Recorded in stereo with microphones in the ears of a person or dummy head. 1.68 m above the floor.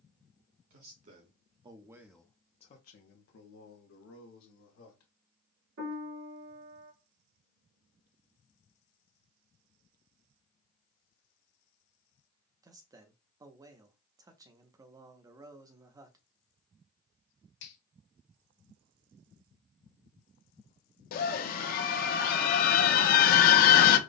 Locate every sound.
0.7 s a man speaking: 45° right (ahead or behind), 1.0 m; by 5.1 s 90° left, 1.5 m
5.8 s a piano: 70° right (ahead or behind), 1.5 m
12.6 s a man speaking: 15° right (ahead or behind), 0.5 m
17.6 s a finger snap: 70° left (ahead or behind), 1.4 m
21.1 s a scream: 55° left (ahead or behind), 0.8 m